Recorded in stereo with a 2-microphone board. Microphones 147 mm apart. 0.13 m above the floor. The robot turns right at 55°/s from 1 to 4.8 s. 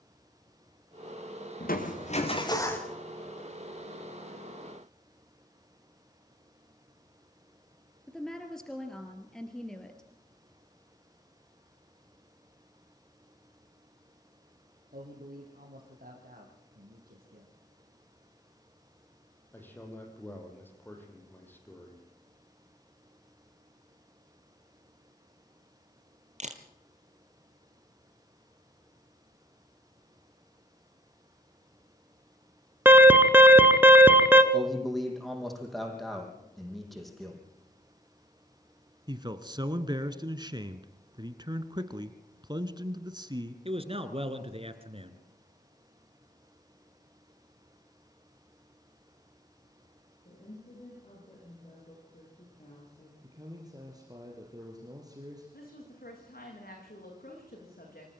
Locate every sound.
1.6 s crushing: 105° left, 4 m; by 2.9 s 170° left, 4 m
8.1 s a woman speaking: 5° left (ahead or behind), 2.0 m
14.9 s a man speaking: 75° right (ahead or behind), 4 m
19.5 s a man speaking: 15° left (ahead or behind), 5 m
26.4 s a camera shutter: 50° right (ahead or behind), 1.7 m
32.9 s an alarm: 15° right (ahead or behind), 1.2 m
34.5 s a man speaking: centre (ahead or behind), 5 m
39.1 s a man speaking: 30° right (ahead or behind), 1.2 m
43.6 s a man speaking: 40° right (ahead or behind), 1.6 m
50.2 s a woman speaking: 45° left (ahead or behind), 7 m
53.2 s a man speaking: 25° right (ahead or behind), 3 m
55.5 s a woman speaking: 80° left, 9.5 m